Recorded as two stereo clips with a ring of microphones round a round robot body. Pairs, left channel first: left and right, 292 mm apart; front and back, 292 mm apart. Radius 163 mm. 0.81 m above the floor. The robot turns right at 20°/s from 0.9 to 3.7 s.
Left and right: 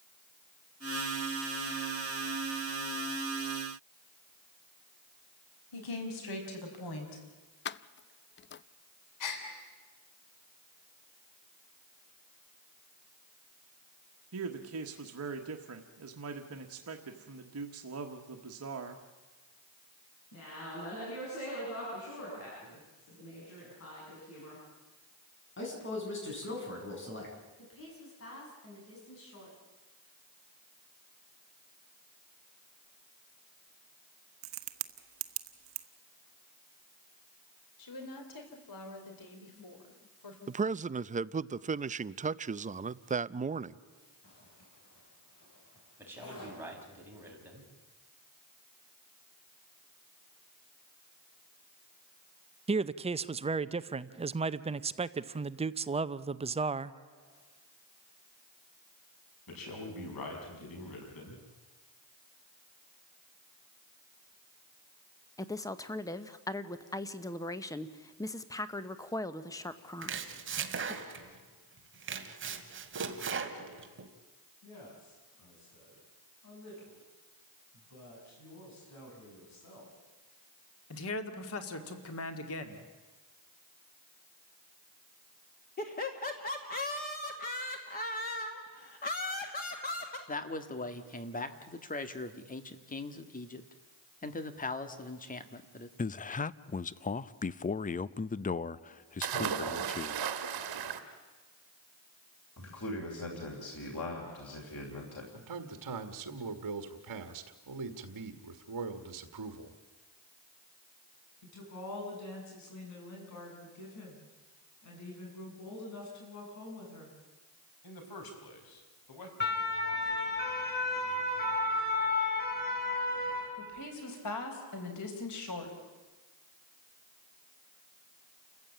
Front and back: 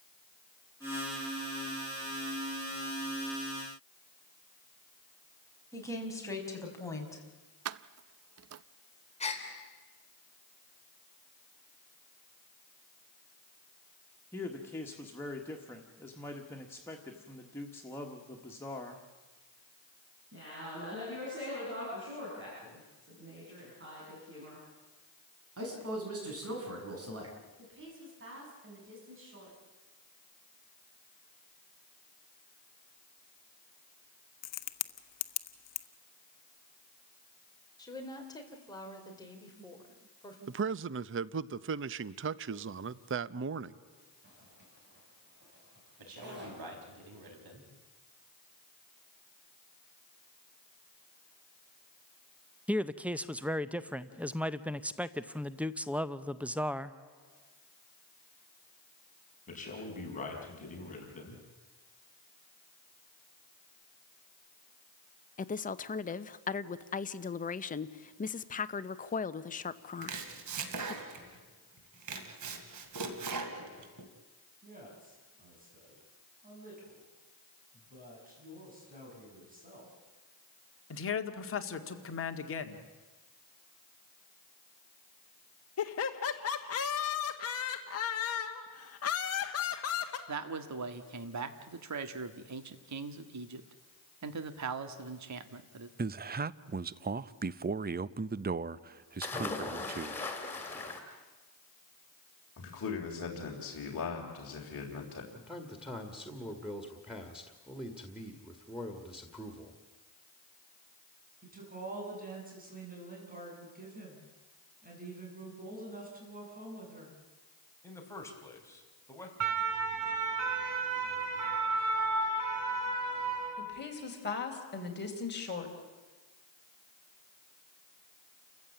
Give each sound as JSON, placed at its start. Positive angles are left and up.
{"t": 5.7, "sound": "a woman speaking", "azimuth_deg": 80, "distance_m": 5.0}
{"t": 7.7, "sound": "keys jangling", "azimuth_deg": 145, "distance_m": 0.6}
{"t": 9.2, "sound": "a gasp", "azimuth_deg": 70, "distance_m": 3.5}
{"t": 14.3, "sound": "a man speaking", "azimuth_deg": -80, "distance_m": 1.5}
{"t": 20.3, "sound": "a woman speaking", "azimuth_deg": 130, "distance_m": 9.0}
{"t": 25.6, "sound": "a man speaking", "azimuth_deg": 140, "distance_m": 7.5}
{"t": 27.6, "sound": "a woman speaking", "azimuth_deg": 130, "distance_m": 7.0}
{"t": 34.4, "sound": "a crack", "azimuth_deg": -40, "distance_m": 0.8}
{"t": 37.8, "sound": "a woman speaking", "azimuth_deg": 75, "distance_m": 4.0}
{"t": 40.5, "sound": "a man speaking", "azimuth_deg": -150, "distance_m": 0.5}
{"t": 44.2, "sound": "a zipper", "azimuth_deg": 125, "distance_m": 7.0}
{"t": 46.0, "sound": "a man speaking", "azimuth_deg": -175, "distance_m": 6.5}
{"t": 52.7, "sound": "a man speaking", "azimuth_deg": -105, "distance_m": 0.6}
{"t": 59.5, "sound": "a man speaking", "azimuth_deg": 65, "distance_m": 5.5}
{"t": 65.4, "sound": "a woman speaking", "azimuth_deg": 25, "distance_m": 0.8}
{"t": 70.0, "sound": "chopping", "azimuth_deg": -140, "distance_m": 2.0}
{"t": 74.6, "sound": "a man speaking", "azimuth_deg": 120, "distance_m": 8.0}
{"t": 80.9, "sound": "a man speaking", "azimuth_deg": 45, "distance_m": 1.9}
{"t": 85.8, "sound": "laughter", "azimuth_deg": 30, "distance_m": 1.4}
{"t": 90.3, "sound": "a man speaking", "azimuth_deg": 150, "distance_m": 1.5}
{"t": 96.0, "sound": "a man speaking", "azimuth_deg": 140, "distance_m": 0.6}
{"t": 99.2, "sound": "a splash", "azimuth_deg": -85, "distance_m": 1.5}
{"t": 102.6, "sound": "a man speaking", "azimuth_deg": 45, "distance_m": 3.0}
{"t": 105.3, "sound": "a man speaking", "azimuth_deg": -90, "distance_m": 1.7}
{"t": 111.4, "sound": "a woman speaking", "azimuth_deg": 120, "distance_m": 8.0}
{"t": 117.8, "sound": "a man speaking", "azimuth_deg": 80, "distance_m": 4.5}
{"t": 119.4, "sound": "a siren", "azimuth_deg": 145, "distance_m": 7.0}
{"t": 123.6, "sound": "a woman speaking", "azimuth_deg": 55, "distance_m": 4.0}